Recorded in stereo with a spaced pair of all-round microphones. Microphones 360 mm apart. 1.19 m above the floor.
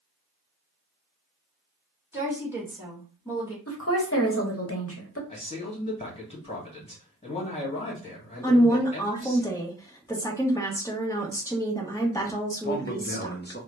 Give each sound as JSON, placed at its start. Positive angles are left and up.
{"t": 2.1, "sound": "a woman speaking", "side_deg": -5, "distance_m": 1.5}
{"t": 3.7, "sound": "a woman speaking", "side_deg": 45, "distance_m": 1.1}
{"t": 5.3, "sound": "a man speaking", "side_deg": 15, "distance_m": 1.9}
{"t": 8.4, "sound": "a woman speaking", "side_deg": 10, "distance_m": 1.0}
{"t": 12.6, "sound": "a man speaking", "side_deg": 30, "distance_m": 0.9}